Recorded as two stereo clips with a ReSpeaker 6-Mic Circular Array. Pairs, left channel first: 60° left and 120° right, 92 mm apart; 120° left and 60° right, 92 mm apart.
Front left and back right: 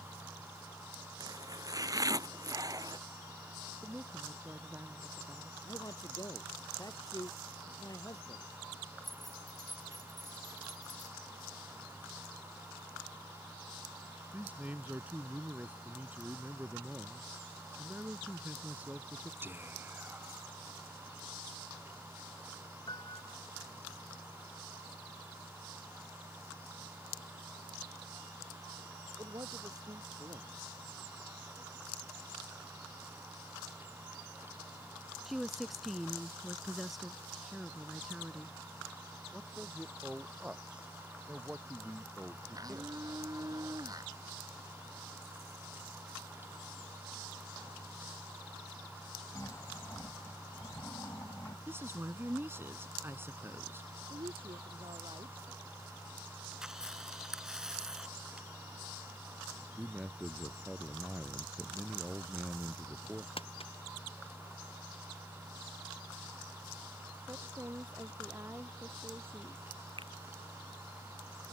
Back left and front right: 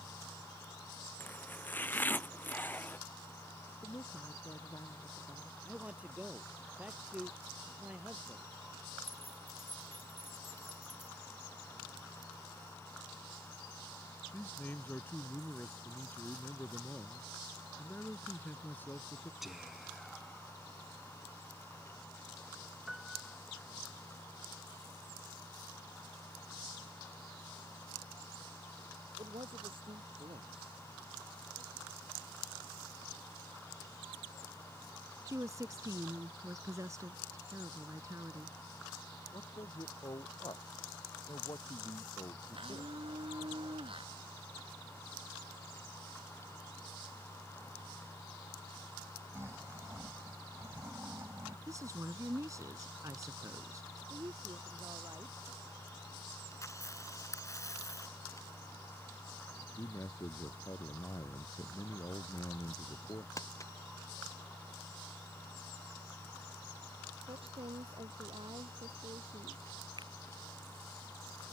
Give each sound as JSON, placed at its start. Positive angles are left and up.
{"t": 1.2, "sound": "chopping", "azimuth_deg": -170}
{"t": 3.8, "sound": "a woman speaking", "azimuth_deg": 175}
{"t": 5.6, "sound": "a man speaking", "azimuth_deg": 15}
{"t": 9.0, "sound": "keys jangling", "azimuth_deg": 105}
{"t": 14.3, "sound": "a man speaking", "azimuth_deg": 175}
{"t": 19.4, "sound": "whispering", "azimuth_deg": -145}
{"t": 22.9, "sound": "a piano", "azimuth_deg": 25}
{"t": 29.2, "sound": "a man speaking", "azimuth_deg": -75}
{"t": 35.2, "sound": "a woman speaking", "azimuth_deg": -30}
{"t": 39.3, "sound": "a man speaking", "azimuth_deg": 160}
{"t": 42.5, "sound": "a blender", "azimuth_deg": -75}
{"t": 49.4, "sound": "snoring", "azimuth_deg": 5}
{"t": 51.7, "sound": "a woman speaking", "azimuth_deg": -75}
{"t": 54.1, "sound": "a woman speaking", "azimuth_deg": -105}
{"t": 56.5, "sound": "a camera shutter", "azimuth_deg": 160}
{"t": 59.8, "sound": "a man speaking", "azimuth_deg": 165}
{"t": 63.4, "sound": "crumpling", "azimuth_deg": 65}
{"t": 67.2, "sound": "a woman speaking", "azimuth_deg": -55}
{"t": 70.0, "sound": "a finger snap", "azimuth_deg": -95}